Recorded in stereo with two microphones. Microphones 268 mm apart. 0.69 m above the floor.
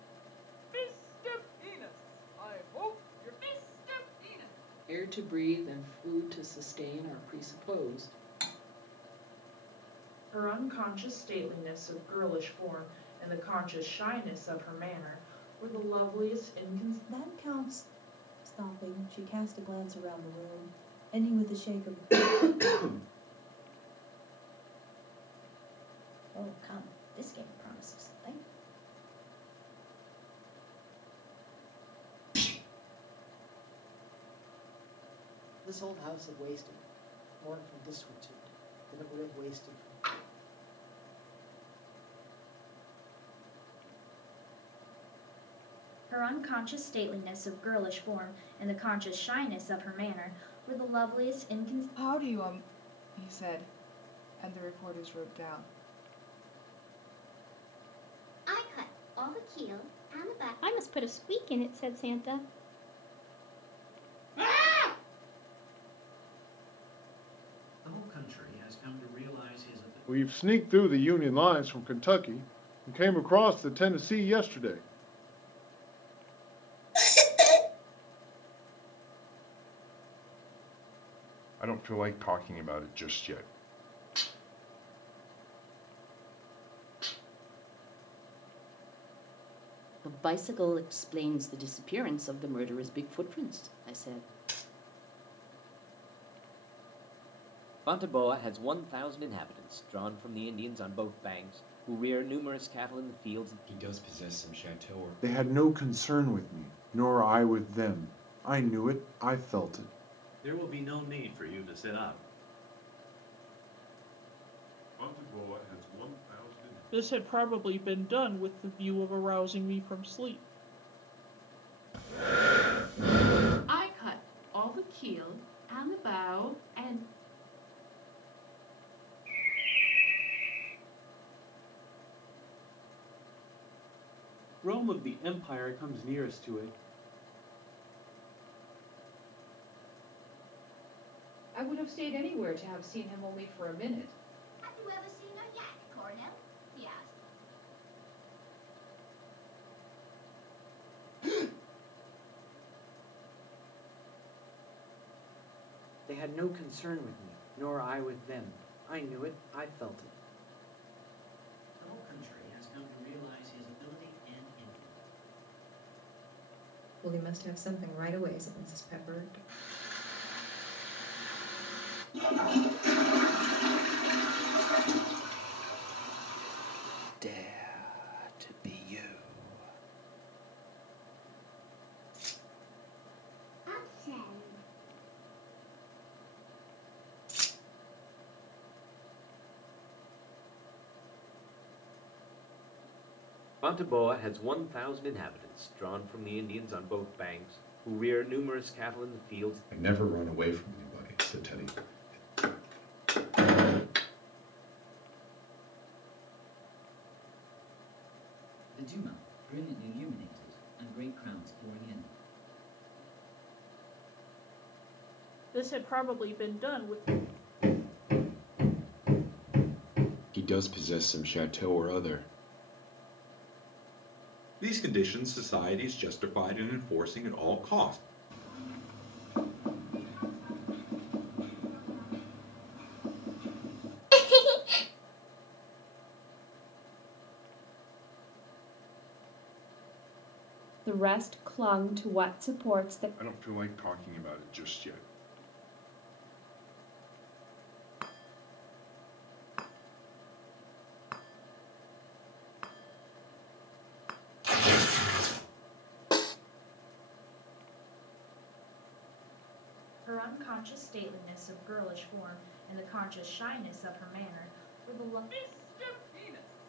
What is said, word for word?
Mister Penis, I hope you're Mister Penis. Air to breathe and food to sustain are presupposed. Her unconscious stateliness of girlish form and the conscious shyness of her manner were the loveliest incons- That counts. Stopping, she cast a glance around the room, ending with a shake of Oh, come. This game promises something. This old house had wasted more from desuetude than it would have wasted from... Her unconscious stateliness of girlish form and the conscious shyness of her manner were the loveliest incons- How do you, um, he said, and the reporters wrote down. I cut all the keel and the back. I must put a squeak in it, said Santa. Ah! The whole country has come to realize his... We've sneaked through the Union lines from Kentucky and came across the Tennessee yesterday. I don't feel like talking about it just yet. The bicycle explains the disappearance of the murderer's big footprints, I said. Fonteboa has one thousand inhabitants, drawn from the Indians on both banks, who rear numerous cattle in the fields. He does possess some chateau or... They had no concern with me, nor I with them. I knew it, I felt it. There will be no need for you to sit up. Fonteboa has one thousand... This had probably been done with the view of arousing me from sleep. I cut all the keel and the bow and... Rome of the Empire comes nearest to it. I would have stayed anywhere to have seen him only for a minute. Have you ever seen a yak, Cornell? He asked. They had no concern with me, nor I with them. I knew it, I felt it. The whole country has come to realize his ability and influence. Well, he must have something right away, said Missus Pepper. Dare to be you. Upset. Fonteboa has one thousand inhabitants, drawn from the Indians on both banks, who rear numerous cattle in the fields. I never run away from anybody, said Teddy. The Duma, brilliantly illuminated, and great crowds pouring in. This had probably been done with... He does possess some chateau or other. These conditions society is justified in enforcing at all costs. The rest clung to what supports the... I don't feel like talking about it just yet. Her unconscious stateliness of girlish form and the conscious shyness of her manner were the lo- Mister Penis,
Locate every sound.
0.7 s a woman speaking: 10° left (ahead or behind), 1.1 m
3.4 s a woman speaking: 65° right (ahead or behind), 3.5 m
4.9 s a woman speaking: 40° right (ahead or behind), 2.0 m
8.4 s cutlery clinking: 70° right (ahead or behind), 1.3 m
10.3 s a woman speaking: 45° right (ahead or behind), 3 m
17.1 s a woman speaking: 15° right (ahead or behind), 2 m
22.1 s a cough: 10° left (ahead or behind), 1.2 m
26.3 s a woman speaking: 20° right (ahead or behind), 3 m
32.4 s a clunk: 65° right (ahead or behind), 4.5 m
35.6 s a man speaking: 20° right (ahead or behind), 1.8 m
40.0 s tapping: 65° right (ahead or behind), 5 m
46.1 s a woman speaking: 50° right (ahead or behind), 1.8 m
52.0 s a woman speaking: 20° left (ahead or behind), 1.0 m
58.5 s a woman speaking: 40° right (ahead or behind), 2.5 m
60.6 s a woman speaking: 25° left (ahead or behind), 0.7 m
64.4 s a scream: 55° right (ahead or behind), 4 m
67.8 s a man speaking: 80° right, 4 m
70.1 s a man speaking: 5° left (ahead or behind), 0.5 m
77.0 s a baby crying: 5° left (ahead or behind), 0.9 m
81.6 s a man speaking: 5° left (ahead or behind), 0.9 m
84.2 s dishes clattering: 65° right (ahead or behind), 0.9 m
90.0 s a woman speaking: 5° right (ahead or behind), 0.8 m
94.5 s a dropped coin: 5° right (ahead or behind), 1.0 m
97.9 s a man speaking: 20° right (ahead or behind), 0.5 m
103.7 s a man speaking: 30° right (ahead or behind), 1.9 m
105.2 s a man speaking: 10° right (ahead or behind), 0.6 m
110.4 s a man speaking: 50° right (ahead or behind), 1.8 m
115.0 s a man speaking: 65° right (ahead or behind), 4 m
116.9 s a woman speaking: 25° right (ahead or behind), 0.6 m
121.9 s breathing: 60° right (ahead or behind), 5 m
123.7 s a woman speaking: 60° right (ahead or behind), 1.4 m
129.3 s a bird: 30° right (ahead or behind), 2 m
134.6 s a man speaking: 15° right (ahead or behind), 1.1 m
141.5 s a woman speaking: 30° right (ahead or behind), 2.5 m
144.6 s a woman speaking: 65° right (ahead or behind), 4.5 m
151.2 s a gasp: 20° right (ahead or behind), 3 m
156.1 s a man speaking: 10° right (ahead or behind), 1.4 m
161.8 s a man speaking: 65° right (ahead or behind), 5 m
167.0 s a woman speaking: 45° right (ahead or behind), 2.5 m
169.5 s sawing: 5° right (ahead or behind), 3 m
172.1 s a toilet flushing: 80° right, 3 m
177.2 s whispering: 35° right (ahead or behind), 0.6 m
182.1 s keys jangling: 35° right (ahead or behind), 1.8 m
183.7 s a child speaking: 55° right (ahead or behind), 1.2 m
187.3 s keys jangling: 65° right (ahead or behind), 0.9 m
193.6 s a man speaking: 5° right (ahead or behind), 1.4 m
199.7 s a man speaking: 45° right (ahead or behind), 2.5 m
201.2 s chopping: 45° right (ahead or behind), 1.9 m
203.4 s a gunshot: 55° right (ahead or behind), 0.8 m
208.7 s a man speaking: 40° right (ahead or behind), 2.5 m
215.5 s a woman speaking: 10° left (ahead or behind), 0.8 m
217.1 s hammering: 30° right (ahead or behind), 3 m
220.3 s a man speaking: 20° left (ahead or behind), 0.7 m
224.6 s a man speaking: 55° right (ahead or behind), 1.7 m
228.3 s knocking: 80° right, 4 m
234.1 s a giggle: 10° left (ahead or behind), 1.5 m
240.9 s a woman speaking: 20° right (ahead or behind), 1.0 m
243.2 s a man speaking: 50° right (ahead or behind), 1.3 m
248.0 s a chime: 5° right (ahead or behind), 1.3 m
254.4 s tearing paper: 55° right (ahead or behind), 2.5 m
256.1 s a snare drum: 15° left (ahead or behind), 0.6 m
260.1 s a woman speaking: 70° right (ahead or behind), 3.5 m
265.3 s a woman speaking: 60° right (ahead or behind), 4.5 m